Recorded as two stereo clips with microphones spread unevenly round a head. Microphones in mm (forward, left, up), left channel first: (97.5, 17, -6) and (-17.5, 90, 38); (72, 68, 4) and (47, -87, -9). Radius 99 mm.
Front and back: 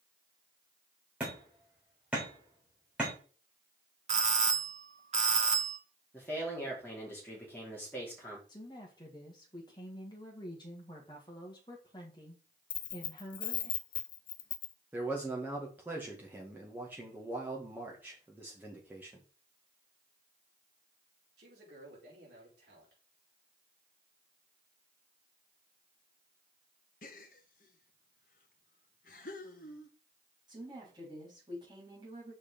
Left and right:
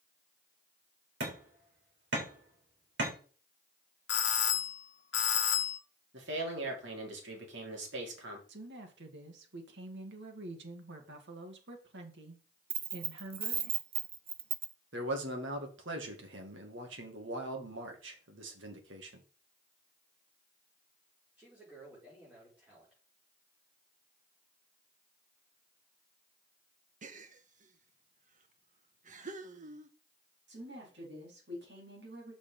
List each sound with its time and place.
1.2 s hammering: 135° right, 3.5 m
4.1 s a doorbell: 115° left, 1.2 m
6.1 s a man speaking: 115° right, 3 m
8.5 s a woman speaking: 105° right, 1.8 m
12.7 s keys jangling: 65° right, 0.8 m
14.9 s a man speaking: 130° right, 1.9 m
21.4 s a man speaking: 175° left, 4.5 m
27.0 s a gasp: 80° right, 1.0 m
30.5 s a woman speaking: 140° right, 4 m